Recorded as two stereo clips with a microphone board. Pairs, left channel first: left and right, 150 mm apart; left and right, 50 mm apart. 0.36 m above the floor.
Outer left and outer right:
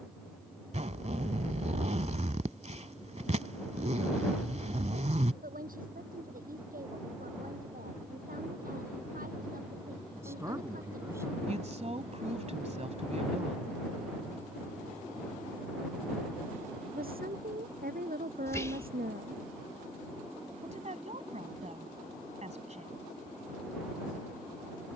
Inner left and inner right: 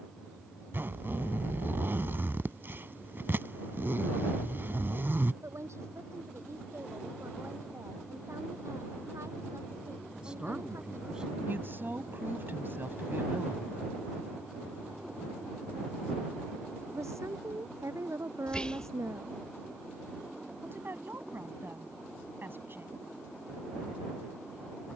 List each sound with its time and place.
0.7 s a zipper: 50° right (ahead or behind)
5.4 s a woman speaking: 70° right (ahead or behind)
10.2 s a man speaking: 20° right (ahead or behind)
11.5 s a woman speaking: 50° right (ahead or behind)
16.9 s a woman speaking: 80° right
18.5 s whispering: 20° left (ahead or behind)
20.6 s a woman speaking: 50° right (ahead or behind)